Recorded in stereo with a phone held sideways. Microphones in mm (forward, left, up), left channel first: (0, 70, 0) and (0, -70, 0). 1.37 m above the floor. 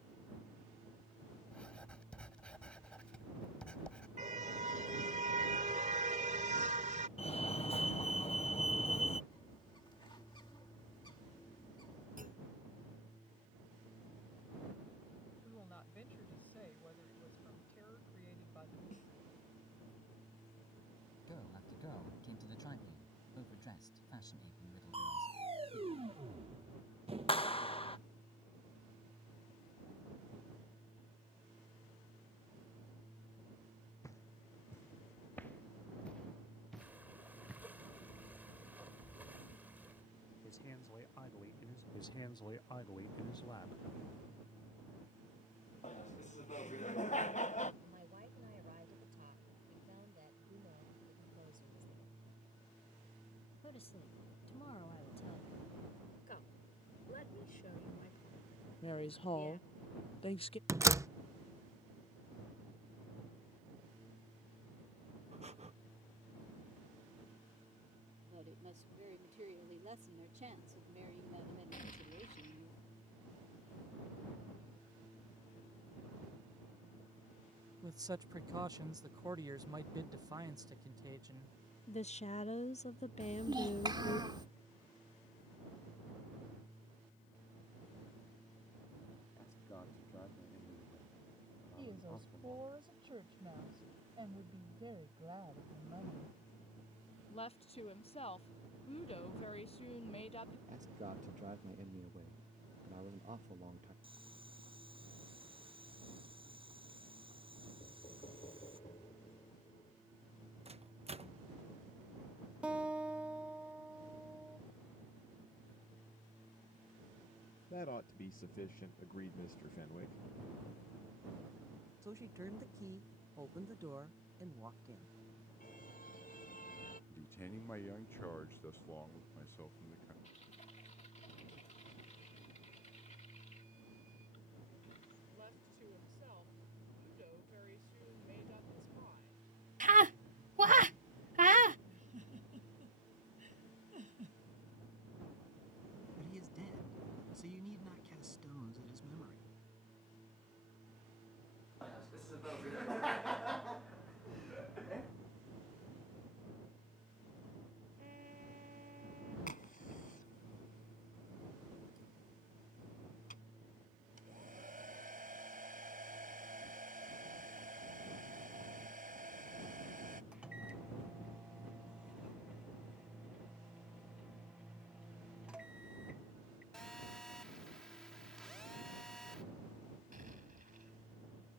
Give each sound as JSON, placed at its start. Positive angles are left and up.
{"t": 1.5, "sound": "writing", "side_deg": 10}
{"t": 4.2, "sound": "a car horn", "side_deg": -65}
{"t": 7.2, "sound": "a fire alarm", "side_deg": 45}
{"t": 9.3, "sound": "a bird", "side_deg": 35}
{"t": 12.2, "sound": "a clunk", "side_deg": -80}
{"t": 15.4, "sound": "a woman speaking", "side_deg": 10}
{"t": 18.9, "sound": "a snare drum", "side_deg": 65}
{"t": 21.3, "sound": "a man speaking", "side_deg": 30}
{"t": 24.9, "sound": "crushing", "side_deg": -45}
{"t": 27.3, "sound": "a clap", "side_deg": 45}
{"t": 34.0, "sound": "footsteps", "side_deg": 20}
{"t": 36.8, "sound": "breathing", "side_deg": -15}
{"t": 40.4, "sound": "a man speaking", "side_deg": 20}
{"t": 41.9, "sound": "a man speaking", "side_deg": 30}
{"t": 45.8, "sound": "laughter", "side_deg": 60}
{"t": 47.8, "sound": "a woman speaking", "side_deg": -80}
{"t": 53.6, "sound": "a woman speaking", "side_deg": 45}
{"t": 56.3, "sound": "a woman speaking", "side_deg": 85}
{"t": 58.8, "sound": "a woman speaking", "side_deg": 45}
{"t": 60.7, "sound": "a door slam", "side_deg": -20}
{"t": 65.3, "sound": "breathing", "side_deg": -50}
{"t": 68.2, "sound": "a woman speaking", "side_deg": -60}
{"t": 71.7, "sound": "an explosion", "side_deg": 70}
{"t": 77.8, "sound": "a man speaking", "side_deg": -30}
{"t": 81.9, "sound": "a woman speaking", "side_deg": 55}
{"t": 83.2, "sound": "a child speaking", "side_deg": -30}
{"t": 89.4, "sound": "a man speaking", "side_deg": 20}
{"t": 91.8, "sound": "a woman speaking", "side_deg": -35}
{"t": 97.3, "sound": "a woman speaking", "side_deg": 45}
{"t": 100.7, "sound": "a man speaking", "side_deg": -65}
{"t": 104.0, "sound": "boiling", "side_deg": -40}
{"t": 107.8, "sound": "knocking", "side_deg": 65}
{"t": 110.7, "sound": "a microwave", "side_deg": -50}
{"t": 112.6, "sound": "a guitar", "side_deg": -10}
{"t": 117.7, "sound": "a man speaking", "side_deg": 85}
{"t": 122.0, "sound": "a woman speaking", "side_deg": -20}
{"t": 125.6, "sound": "a car horn", "side_deg": 85}
{"t": 127.1, "sound": "a man speaking", "side_deg": 15}
{"t": 130.2, "sound": "typing on a keyboard", "side_deg": 55}
{"t": 135.3, "sound": "a woman speaking", "side_deg": -85}
{"t": 139.8, "sound": "a scream", "side_deg": -70}
{"t": 141.9, "sound": "a giggle", "side_deg": -65}
{"t": 146.2, "sound": "a man speaking", "side_deg": -5}
{"t": 151.8, "sound": "laughter", "side_deg": 5}
{"t": 158.0, "sound": "a trumpet", "side_deg": -80}
{"t": 159.5, "sound": "a crack", "side_deg": 75}
{"t": 164.2, "sound": "a hair dryer", "side_deg": -85}
{"t": 170.3, "sound": "a microwave", "side_deg": -10}
{"t": 176.7, "sound": "a phone buzzing", "side_deg": 5}
{"t": 180.1, "sound": "an explosion", "side_deg": -80}